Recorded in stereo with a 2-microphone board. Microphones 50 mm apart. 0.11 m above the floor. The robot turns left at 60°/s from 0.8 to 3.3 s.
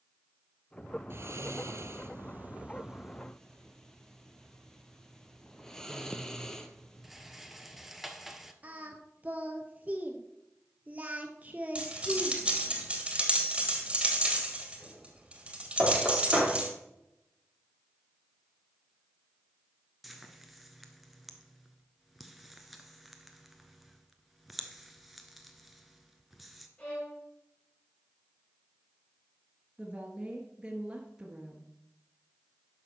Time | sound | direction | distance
1.1 | snoring | 55° right (ahead or behind) | 0.9 m
7.0 | a rattle | 5° right (ahead or behind) | 0.8 m
8.6 | singing | 30° right (ahead or behind) | 1.2 m
11.8 | cutlery clinking | 20° right (ahead or behind) | 1.8 m
15.8 | knocking | 10° left (ahead or behind) | 5 m
20.0 | frying | centre (ahead or behind) | 1.0 m
26.8 | a violin | 30° left (ahead or behind) | 6.5 m
29.8 | a woman speaking | 15° right (ahead or behind) | 1.5 m